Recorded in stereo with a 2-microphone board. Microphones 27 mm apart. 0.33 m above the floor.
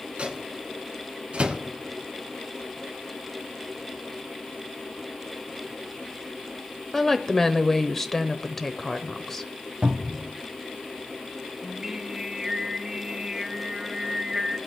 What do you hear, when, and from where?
0.2 s a microwave: 45° right (ahead or behind), 2.5 m
6.9 s a woman speaking: 15° left (ahead or behind), 0.9 m
9.8 s a cupboard door: 55° right (ahead or behind), 1.7 m
11.6 s singing: 15° right (ahead or behind), 1.0 m